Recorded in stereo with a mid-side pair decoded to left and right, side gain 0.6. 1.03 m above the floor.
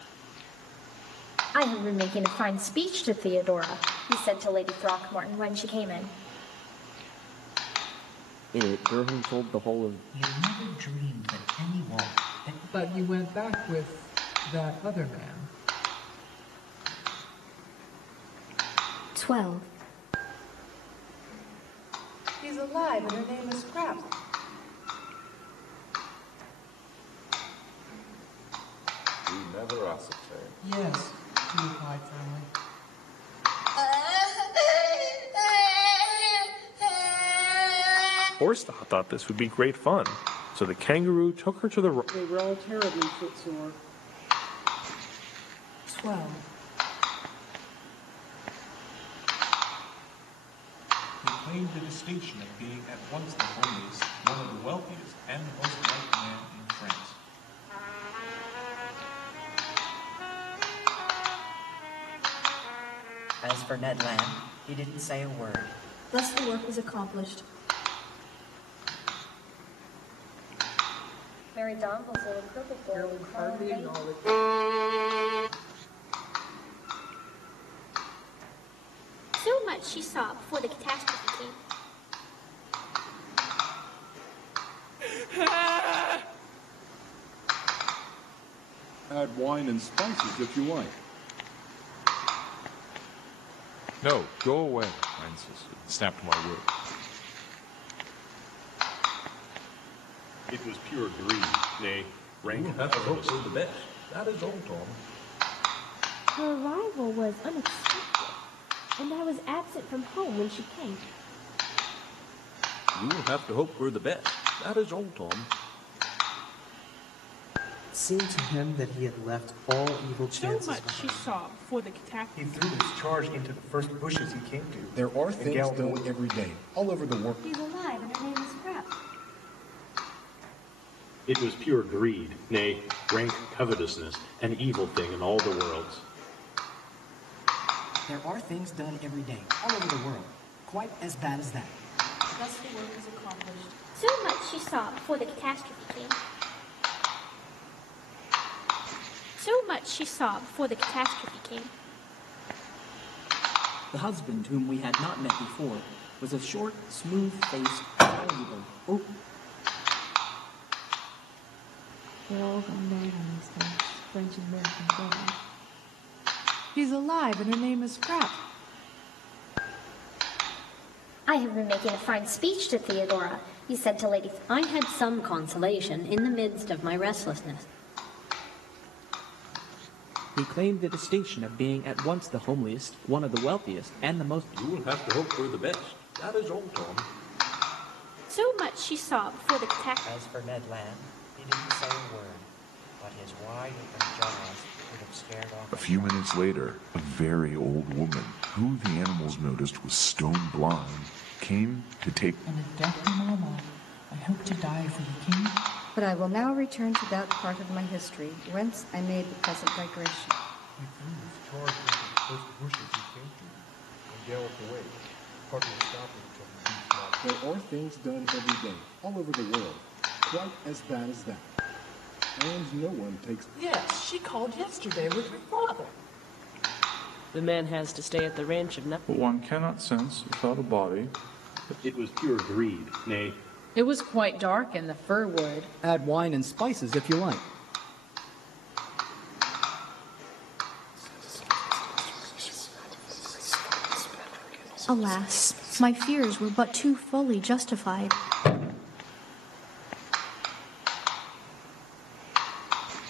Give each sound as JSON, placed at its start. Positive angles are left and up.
{"t": 1.5, "sound": "a woman speaking", "azimuth_deg": 0, "distance_m": 2.0}
{"t": 8.5, "sound": "a man speaking", "azimuth_deg": -60, "distance_m": 0.6}
{"t": 10.1, "sound": "a man speaking", "azimuth_deg": 65, "distance_m": 5.0}
{"t": 12.6, "sound": "a woman speaking", "azimuth_deg": 25, "distance_m": 4.0}
{"t": 19.1, "sound": "a woman speaking", "azimuth_deg": 65, "distance_m": 0.8}
{"t": 22.4, "sound": "a woman speaking", "azimuth_deg": 45, "distance_m": 5.0}
{"t": 29.3, "sound": "a man speaking", "azimuth_deg": 60, "distance_m": 3.5}
{"t": 30.6, "sound": "a woman speaking", "azimuth_deg": 70, "distance_m": 5.0}
{"t": 33.8, "sound": "a baby crying", "azimuth_deg": 65, "distance_m": 4.5}
{"t": 38.4, "sound": "a man speaking", "azimuth_deg": 40, "distance_m": 0.6}
{"t": 42.1, "sound": "a woman speaking", "azimuth_deg": -30, "distance_m": 1.4}
{"t": 45.9, "sound": "a woman speaking", "azimuth_deg": 65, "distance_m": 4.5}
{"t": 51.2, "sound": "a man speaking", "azimuth_deg": 60, "distance_m": 5.0}
{"t": 57.7, "sound": "a trumpet", "azimuth_deg": 65, "distance_m": 3.0}
{"t": 63.4, "sound": "a man speaking", "azimuth_deg": 40, "distance_m": 4.0}
{"t": 66.1, "sound": "a woman speaking", "azimuth_deg": 60, "distance_m": 4.0}
{"t": 71.5, "sound": "a woman speaking", "azimuth_deg": 45, "distance_m": 4.5}
{"t": 72.9, "sound": "a woman speaking", "azimuth_deg": 65, "distance_m": 3.0}
{"t": 74.2, "sound": "a violin", "azimuth_deg": -5, "distance_m": 0.7}
{"t": 79.4, "sound": "a woman speaking", "azimuth_deg": 20, "distance_m": 2.5}
{"t": 85.0, "sound": "a gasp", "azimuth_deg": -65, "distance_m": 0.9}
{"t": 89.1, "sound": "a man speaking", "azimuth_deg": -35, "distance_m": 1.3}
{"t": 94.0, "sound": "a man speaking", "azimuth_deg": 60, "distance_m": 0.5}
{"t": 100.5, "sound": "a man speaking", "azimuth_deg": 35, "distance_m": 2.5}
{"t": 102.5, "sound": "a man speaking", "azimuth_deg": 60, "distance_m": 4.0}
{"t": 106.3, "sound": "a woman speaking", "azimuth_deg": 35, "distance_m": 1.0}
{"t": 113.0, "sound": "a man speaking", "azimuth_deg": 30, "distance_m": 1.1}
{"t": 117.9, "sound": "a man speaking", "azimuth_deg": 50, "distance_m": 3.0}
{"t": 120.3, "sound": "a woman speaking", "azimuth_deg": 15, "distance_m": 1.8}
{"t": 122.4, "sound": "a man speaking", "azimuth_deg": 50, "distance_m": 4.5}
{"t": 125.0, "sound": "a man speaking", "azimuth_deg": -25, "distance_m": 1.6}
{"t": 127.4, "sound": "a woman speaking", "azimuth_deg": 20, "distance_m": 3.0}
{"t": 131.3, "sound": "a man speaking", "azimuth_deg": 20, "distance_m": 2.5}
{"t": 138.1, "sound": "a man speaking", "azimuth_deg": 5, "distance_m": 2.5}
{"t": 142.4, "sound": "a woman speaking", "azimuth_deg": 70, "distance_m": 5.0}
{"t": 143.9, "sound": "a woman speaking", "azimuth_deg": 5, "distance_m": 2.0}
{"t": 149.4, "sound": "a woman speaking", "azimuth_deg": 15, "distance_m": 1.1}
{"t": 153.9, "sound": "a man speaking", "azimuth_deg": 30, "distance_m": 2.0}
{"t": 158.0, "sound": "a door slam", "azimuth_deg": -5, "distance_m": 2.0}
{"t": 162.3, "sound": "a woman speaking", "azimuth_deg": -70, "distance_m": 1.1}
{"t": 166.8, "sound": "a woman speaking", "azimuth_deg": -35, "distance_m": 1.0}
{"t": 171.3, "sound": "a woman speaking", "azimuth_deg": 50, "distance_m": 2.0}
{"t": 174.5, "sound": "a woman speaking", "azimuth_deg": 50, "distance_m": 1.9}
{"t": 180.4, "sound": "a man speaking", "azimuth_deg": -50, "distance_m": 0.6}
{"t": 184.5, "sound": "a man speaking", "azimuth_deg": 50, "distance_m": 2.5}
{"t": 188.3, "sound": "a woman speaking", "azimuth_deg": -35, "distance_m": 1.5}
{"t": 190.1, "sound": "a man speaking", "azimuth_deg": 35, "distance_m": 4.5}
{"t": 195.7, "sound": "a man speaking", "azimuth_deg": -45, "distance_m": 0.9}
{"t": 202.5, "sound": "a woman speaking", "azimuth_deg": 30, "distance_m": 4.5}
{"t": 206.0, "sound": "a woman speaking", "azimuth_deg": 15, "distance_m": 1.7}
{"t": 210.8, "sound": "a man speaking", "azimuth_deg": 35, "distance_m": 4.0}
{"t": 217.2, "sound": "a man speaking", "azimuth_deg": -20, "distance_m": 1.3}
{"t": 223.6, "sound": "a woman speaking", "azimuth_deg": 40, "distance_m": 3.5}
{"t": 227.3, "sound": "a woman speaking", "azimuth_deg": 30, "distance_m": 1.0}
{"t": 229.1, "sound": "a man speaking", "azimuth_deg": -60, "distance_m": 1.1}
{"t": 231.8, "sound": "a man speaking", "azimuth_deg": 10, "distance_m": 1.8}
{"t": 233.8, "sound": "a woman speaking", "azimuth_deg": -35, "distance_m": 1.3}
{"t": 235.8, "sound": "a man speaking", "azimuth_deg": -20, "distance_m": 0.8}
{"t": 241.0, "sound": "whispering", "azimuth_deg": 0, "distance_m": 1.4}
{"t": 244.9, "sound": "a woman speaking", "azimuth_deg": 0, "distance_m": 1.1}
{"t": 248.4, "sound": "a thud", "azimuth_deg": 55, "distance_m": 2.0}